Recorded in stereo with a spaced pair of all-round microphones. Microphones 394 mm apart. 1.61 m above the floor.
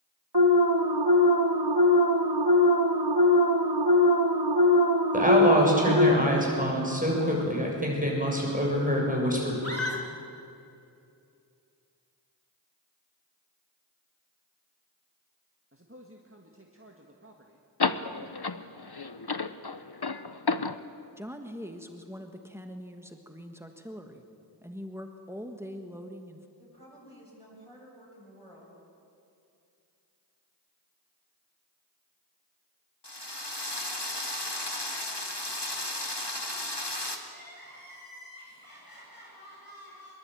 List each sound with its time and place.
0.3 s an alarm: 65° right (ahead or behind), 1.9 m
5.1 s a woman speaking: 20° right (ahead or behind), 7 m
9.6 s a scream: 35° left (ahead or behind), 4.5 m
15.7 s a man speaking: 30° right (ahead or behind), 1.8 m
17.8 s a door slam: 65° left (ahead or behind), 0.8 m
21.2 s a woman speaking: 5° right (ahead or behind), 1.5 m
26.6 s a woman speaking: 15° left (ahead or behind), 8.5 m
33.0 s a drill: 75° left (ahead or behind), 2.5 m
37.3 s crying: 55° left (ahead or behind), 9.5 m